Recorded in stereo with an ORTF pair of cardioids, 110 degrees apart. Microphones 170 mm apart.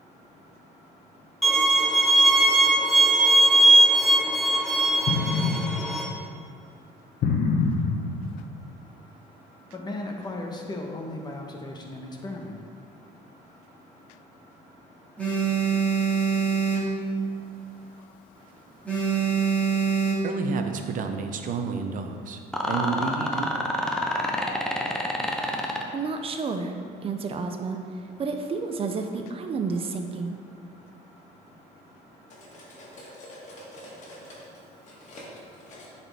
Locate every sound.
1.4 s a violin: straight ahead, 1.5 m
5.1 s an explosion: 60° left, 1.0 m
9.7 s a man speaking: 25° left, 1.0 m
15.2 s a phone buzzing: 10° left, 2 m
20.2 s a man speaking: 50° right, 0.7 m
22.5 s a rattle: 5° left, 0.7 m
25.9 s a woman speaking: 35° right, 0.5 m
32.3 s cutlery clinking: 45° left, 1.8 m